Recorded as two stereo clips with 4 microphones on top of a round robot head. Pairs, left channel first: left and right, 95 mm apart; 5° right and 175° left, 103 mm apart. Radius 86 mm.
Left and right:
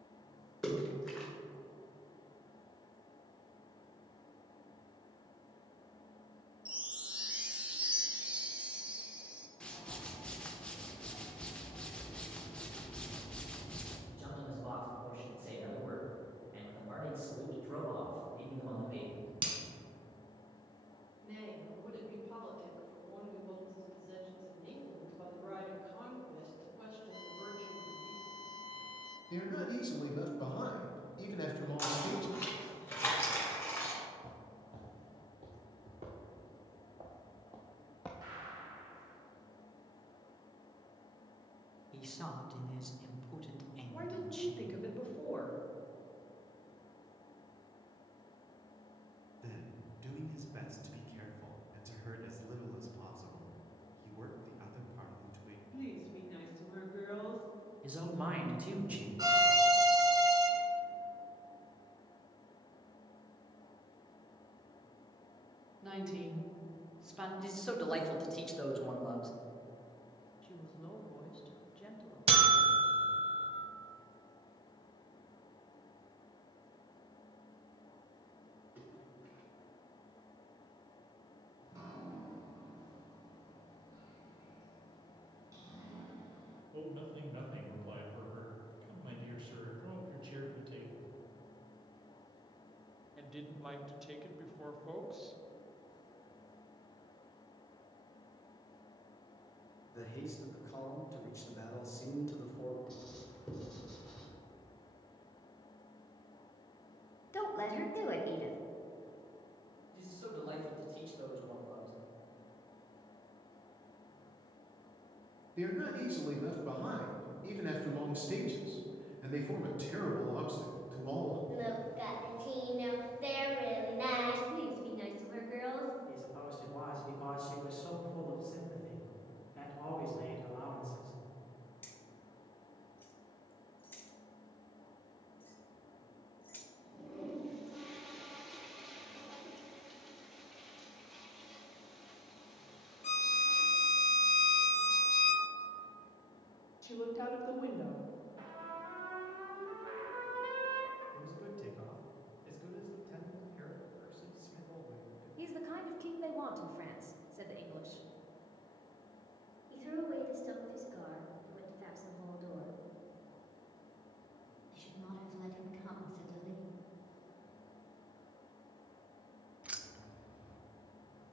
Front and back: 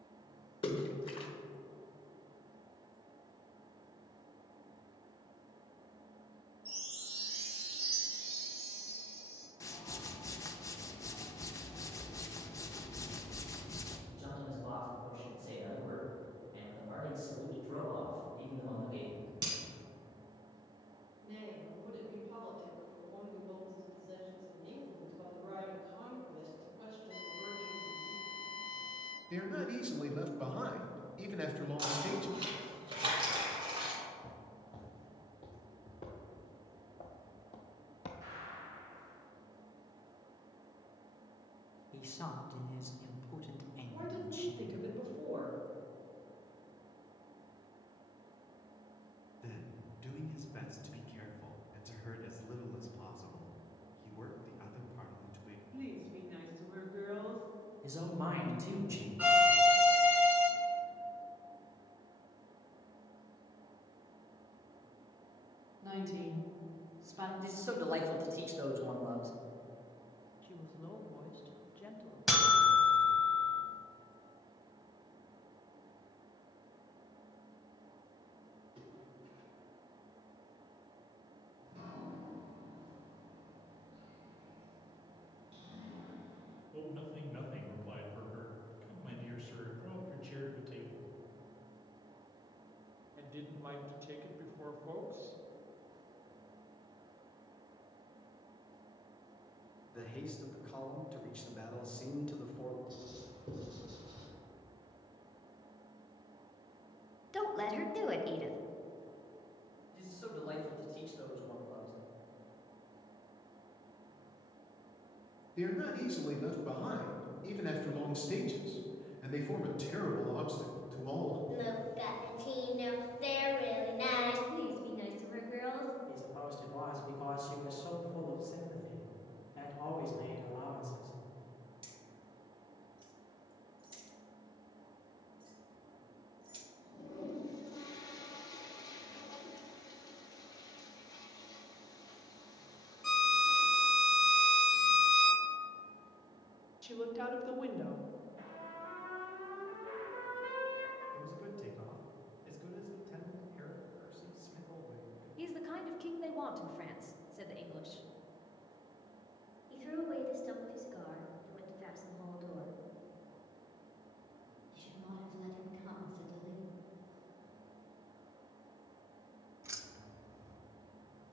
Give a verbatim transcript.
Jumped on his box before she could say another word, and with a parting salute, drove off, leaving them on the pavement. Nay, nor would it be politic for one who holds his possessions in England by the right of conquest to question the virtue of the people. They are not easily left behind, even after long engagement. He stopped in his important end. Why didn't we think of it before? Then, doing his best to be careful and to hurt as little as possible, he worked the other part of the twig. Please be nice to her, girls. His own mind, too, changed. Nineteen. Spanish is so delightful to teach those one loves. She was low-voiced, gentle. Oh, nothing, nothing, replied Herbert. Come, my dear sir, draw up your chair to the table. And didn't like to take it before folks? The haste of the column to reach the battle seemed to the forward. Don't let her do it, Edith. It is so delightful to teach those one loves. They are not easily left behind, even after long stages, and they form a terrible obstacle to all. Look at the Tino, they're really nice. Please be nice to her, girls. He supposed it was because she was so full of sympathy. That always made allowances. She looked out of the window. It was a good takeoff. As good as Lieutenant Eric Percy Smith Oldwick. He's the kind of king they want in France, said the English. He threw away the stump of his cigar and went to fasten the hall door. I should not have let him come, said Lily.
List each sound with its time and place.
0.6 s a splash: 5° left, 1.1 m
6.7 s a chime: 165° right, 0.9 m
9.6 s a whoosh: 20° left, 0.7 m
14.1 s a man speaking: 145° right, 1.8 m
19.4 s breaking glass: 125° right, 1.2 m
21.2 s a woman speaking: 155° right, 2 m
27.1 s a violin: 35° left, 0.6 m
29.3 s a man speaking: 100° left, 1.1 m
31.8 s knocking: 155° left, 2 m
34.2 s footsteps: 65° right, 2.5 m; by 38.1 s 10° left, 0.7 m
38.2 s a gunshot: 130° right, 2 m
41.9 s a man speaking: 10° left, 0.8 m
43.9 s a woman speaking: 165° left, 1.4 m
49.4 s a man speaking: 55° right, 0.9 m
55.7 s a woman speaking: 125° left, 1.0 m
57.8 s a man speaking: 155° right, 1.3 m
59.2 s a violin: 110° right, 1.3 m
65.8 s a woman speaking: 170° right, 1.2 m
67.4 s a man speaking: 170° left, 1.1 m
70.4 s a woman speaking: 30° left, 0.8 m
72.3 s a buzzer: 95° right, 0.9 m
78.8 s a splash: 160° right, 1.9 m
81.6 s dripping: 145° right, 2 m
86.7 s a man speaking: 90° right, 1.6 m
93.2 s a woman speaking: 170° right, 0.8 m
99.9 s a man speaking: 70° left, 1.2 m
102.9 s writing: 170° left, 2 m
107.3 s a woman speaking: 85° left, 0.8 m
109.9 s a man speaking: 85° right, 2.5 m
115.6 s a man speaking: 65° right, 1.0 m
121.5 s singing: 20° right, 1.0 m
124.5 s a woman speaking: 20° right, 0.8 m
126.1 s a man speaking: 15° left, 1.1 m
131.8 s keys jangling: 155° left, 0.9 m
136.8 s a toilet flushing: straight ahead, 0.7 m
143.0 s a violin: 85° left, 0.8 m
146.8 s a woman speaking: 85° left, 1.1 m
148.4 s a trumpet: 130° right, 1.2 m
151.1 s a man speaking: 50° right, 1.4 m
155.4 s a woman speaking: 90° right, 0.8 m
159.7 s a woman speaking: 80° right, 1.4 m
164.7 s a woman speaking: straight behind, 1.9 m
169.6 s keys jangling: 155° right, 0.5 m